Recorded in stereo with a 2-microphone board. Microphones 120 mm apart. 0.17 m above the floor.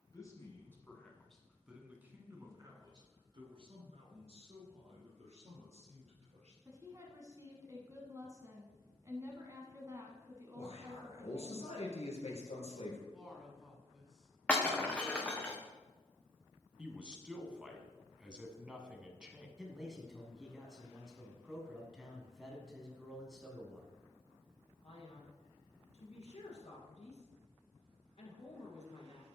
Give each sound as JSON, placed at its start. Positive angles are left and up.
{"t": 0.1, "sound": "a man speaking", "side_deg": 30, "distance_m": 1.8}
{"t": 6.7, "sound": "a woman speaking", "side_deg": -25, "distance_m": 1.3}
{"t": 10.6, "sound": "a man speaking", "side_deg": 60, "distance_m": 2.5}
{"t": 13.1, "sound": "a man speaking", "side_deg": 0, "distance_m": 1.7}
{"t": 14.5, "sound": "breaking glass", "side_deg": 10, "distance_m": 1.9}
{"t": 16.8, "sound": "a man speaking", "side_deg": -5, "distance_m": 1.2}
{"t": 19.6, "sound": "a man speaking", "side_deg": -5, "distance_m": 1.4}
{"t": 24.8, "sound": "a man speaking", "side_deg": 65, "distance_m": 2.5}